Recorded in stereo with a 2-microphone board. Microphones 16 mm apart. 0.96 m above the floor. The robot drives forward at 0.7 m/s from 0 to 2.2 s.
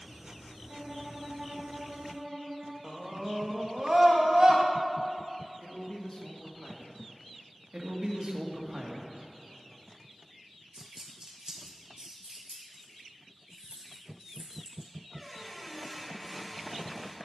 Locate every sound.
0.7 s a violin: 50° right (ahead or behind), 1.1 m
2.8 s a scream: 35° right (ahead or behind), 1.5 m
5.6 s a man speaking: 35° left (ahead or behind), 1.6 m
7.7 s a man speaking: 60° right (ahead or behind), 1.7 m
10.7 s a dropped coin: 55° right (ahead or behind), 2 m
15.1 s a squeak: 10° left (ahead or behind), 2.5 m